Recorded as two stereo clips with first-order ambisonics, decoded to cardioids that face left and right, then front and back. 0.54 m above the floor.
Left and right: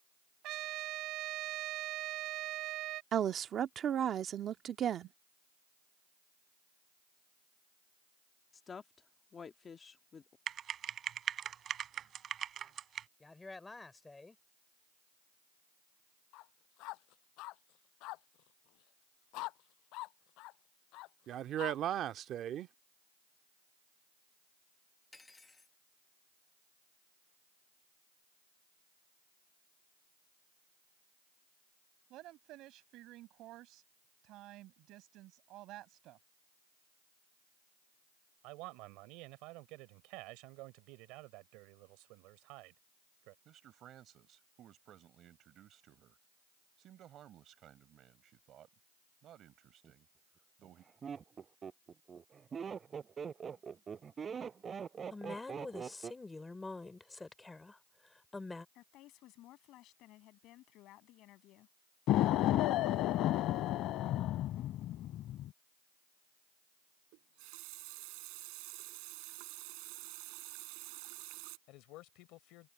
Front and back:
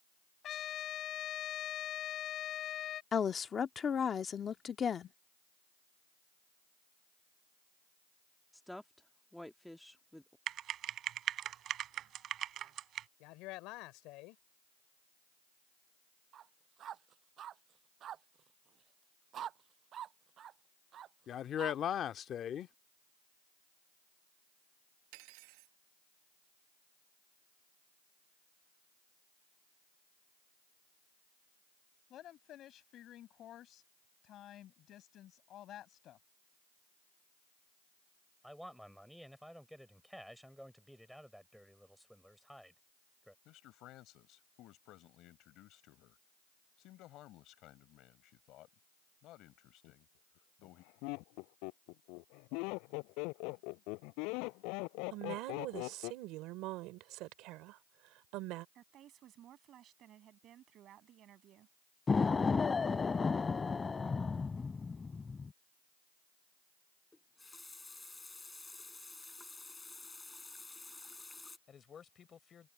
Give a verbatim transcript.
Alice rubbed her eyes and looked again. Stuffed whitefish with... Got here at last, eh? Got here at last, eh? Let him finish figuring course, time, distance, all that stuff. I want my money, and if I don't get it in cash, I'm going to beat it out of that dirty little swindler's hide. Mister Francis, who was presently introduced to her, seemed a harmless kind of man, she thought. Not interesting, though he... A man with a singular mind, said Kara. A man... Her face was more flushed than it had been throughout the interview. At his worst, people feared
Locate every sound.
0.4 s a trumpet: 55° right
3.1 s a woman speaking: 50° right
8.5 s a woman speaking: 85° left
10.5 s typing on a keyboard: 140° right
13.2 s a man speaking: 10° left
16.3 s a dog barking: 120° left
21.3 s a man speaking: 50° right
25.1 s cutlery clinking: 170° left
32.1 s a woman speaking: 50° right
38.4 s a man speaking: 90° right
43.5 s a man speaking: 40° right
49.8 s laughter: 20° right
55.1 s a woman speaking: 170° left
58.8 s a woman speaking: 130° left
62.1 s an explosion: 70° left
67.1 s a running tap: 80° right
71.7 s a man speaking: 65° left